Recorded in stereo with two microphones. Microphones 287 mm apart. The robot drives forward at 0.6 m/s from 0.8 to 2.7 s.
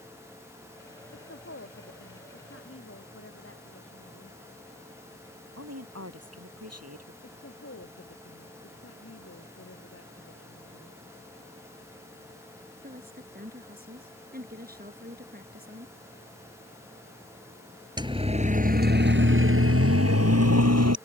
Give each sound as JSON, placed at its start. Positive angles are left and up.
{"t": 1.1, "sound": "a woman speaking", "side_deg": 50}
{"t": 5.6, "sound": "a woman speaking", "side_deg": -65}
{"t": 7.2, "sound": "a woman speaking", "side_deg": 60}
{"t": 12.8, "sound": "a woman speaking", "side_deg": -35}
{"t": 18.0, "sound": "a siren", "side_deg": -15}